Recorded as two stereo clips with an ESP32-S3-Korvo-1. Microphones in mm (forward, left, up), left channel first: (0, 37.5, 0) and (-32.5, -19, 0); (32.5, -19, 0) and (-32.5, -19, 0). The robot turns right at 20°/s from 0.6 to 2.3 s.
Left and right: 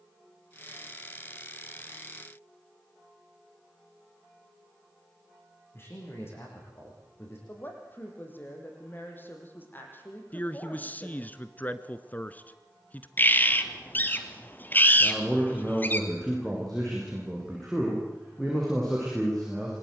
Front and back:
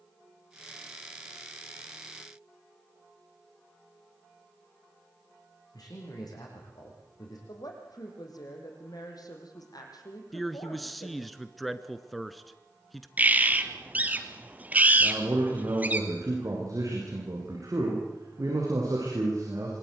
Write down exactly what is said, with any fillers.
Machinery is applicable with this. But what proof was there that the marriage service was actually Here he was performed seized with dreadful thirst. He t- Now, in order to know whether two propositions can both be true, we must know such truths as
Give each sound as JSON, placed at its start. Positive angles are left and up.
{"t": 5.7, "sound": "a man speaking", "azimuth_deg": 10, "distance_m": 9.0}
{"t": 7.5, "sound": "a woman speaking", "azimuth_deg": 0, "distance_m": 4.5}
{"t": 10.3, "sound": "a man speaking", "azimuth_deg": 85, "distance_m": 1.2}
{"t": 13.2, "sound": "a bird", "azimuth_deg": 115, "distance_m": 1.5}
{"t": 15.0, "sound": "a man speaking", "azimuth_deg": 145, "distance_m": 7.0}